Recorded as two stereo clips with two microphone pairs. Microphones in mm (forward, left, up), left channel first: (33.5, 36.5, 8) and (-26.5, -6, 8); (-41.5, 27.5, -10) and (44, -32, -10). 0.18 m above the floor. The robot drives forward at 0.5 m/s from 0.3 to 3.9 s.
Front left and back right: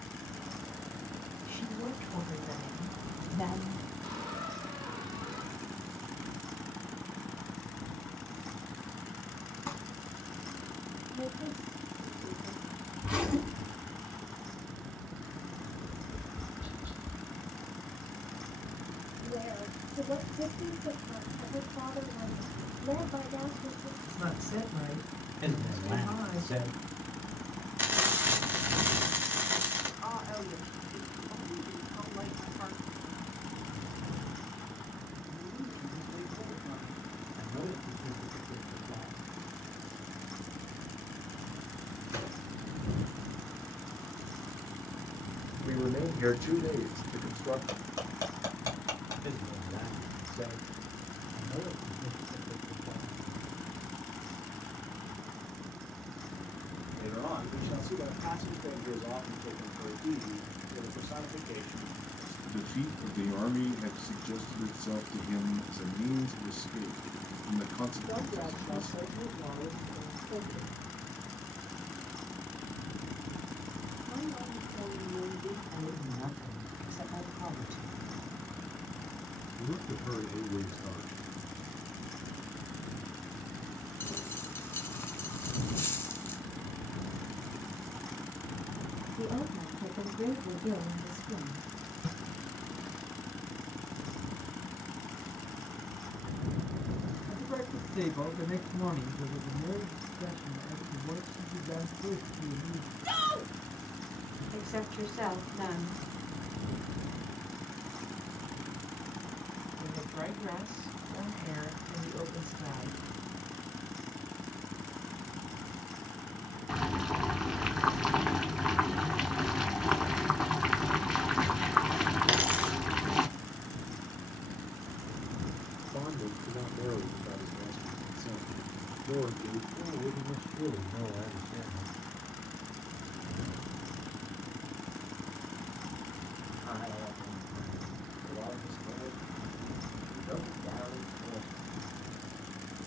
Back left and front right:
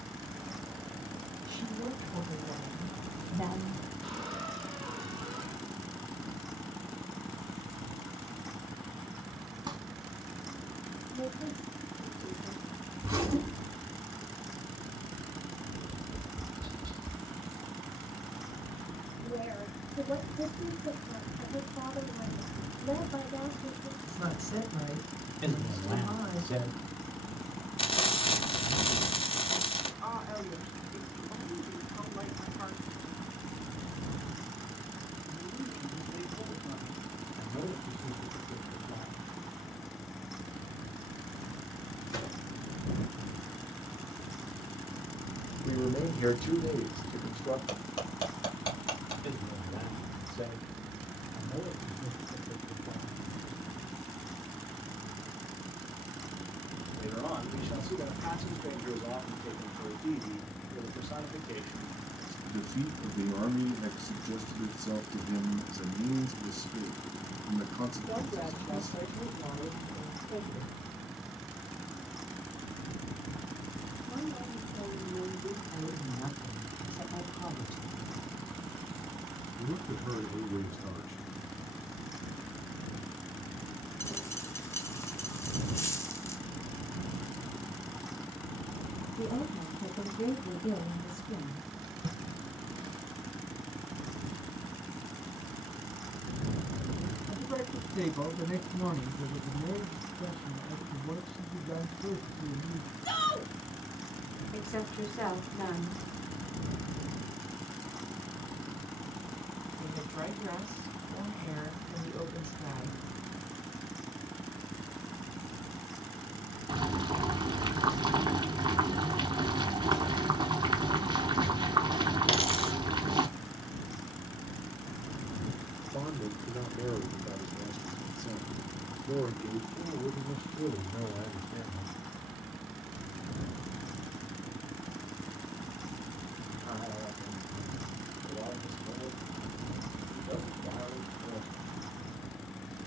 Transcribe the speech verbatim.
She looked for her name, then Where? To what distance of her her father was led by that distance? It's not set right. Isn't it high? Set. Ah, Elliot, if you only knew how light my heart is. You can just stay close, Mommy. I know that you think it's a good reply. We remain here two days to construct. Isn't it round and set? I know it you think it's a good reply. Later on, we shall see that a passing stranger is often taken for a deity or the personification. The defeat of the army had suggested itself to him as a means of escape from the consequences of his knowledge and integrity. My mom is telling me I owe nothing except my poverty. You looked at her in any ways harsh. The oatmeal had been greatly ill in the spring. At the breakfast table the next morning there was a nervous discussion as to what should be done first to remove. No! Except yourself, none. We had dry grass, warm air, and the open sky. Bonded could not marry without his master's consent, nor engage for what he must surely know I understand him. I have been throughout this world, no darling boy.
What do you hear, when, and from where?
1.5 s a woman speaking: 5° right, 2 m; by 3.8 s 25° right, 1.6 m
4.0 s a squeak: 125° right, 1.7 m
9.7 s crumpling: 10° right, 0.8 m
11.1 s a woman speaking: 140° right, 1.5 m
13.0 s a zipper: 75° right, 2.0 m
15.9 s tapping: 80° right, 1.0 m
19.2 s a woman speaking: 155° right, 1.5 m
24.1 s a woman speaking: 85° right, 2.0 m
25.4 s a man speaking: 165° right, 1.8 m
27.8 s frying: 155° left, 0.8 m
30.0 s a woman speaking: 105° right, 1.1 m
35.2 s a man speaking: 110° right, 2.5 m
37.4 s a man speaking: 175° left, 3.5 m
42.1 s a gunshot: 175° right, 3 m
45.6 s a man speaking: 165° left, 2.5 m
47.7 s cutlery clinking: straight behind, 1.9 m
49.2 s a man speaking: 175° left, 3.5 m
51.3 s a man speaking: 120° right, 3 m
57.0 s a man speaking: 115° right, 2.5 m
62.5 s a man speaking: 30° right, 1.6 m
68.1 s a woman speaking: 150° right, 3 m
74.1 s a woman speaking: 125° right, 2.5 m
75.7 s a woman speaking: 160° right, 1.6 m
79.6 s a man speaking: 10° right, 1.2 m
84.0 s a dropped coin: 85° left, 0.6 m
89.2 s a woman speaking: straight behind, 3 m
91.8 s a splash: 60° right, 1.6 m
97.3 s a man speaking: 65° left, 1.2 m
103.0 s a shout: 150° left, 1.9 m
104.5 s a woman speaking: 160° left, 1.2 m
109.8 s a woman speaking: 85° right, 1.2 m
116.7 s boiling: 60° right, 0.7 m
122.3 s a dropped coin: 150° left, 0.9 m
125.8 s a man speaking: 125° right, 2.5 m
129.8 s a man speaking: 175° left, 3.5 m
136.6 s a man speaking: 70° right, 1.8 m